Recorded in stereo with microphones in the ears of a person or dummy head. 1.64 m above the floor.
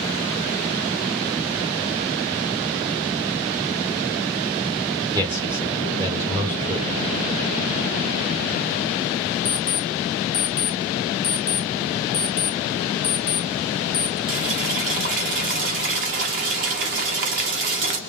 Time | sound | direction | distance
5.1 | a man speaking | 25° right (ahead or behind) | 1.0 m
9.4 | an alarm clock | 20° left (ahead or behind) | 1.6 m
14.3 | boiling | 45° right (ahead or behind) | 0.8 m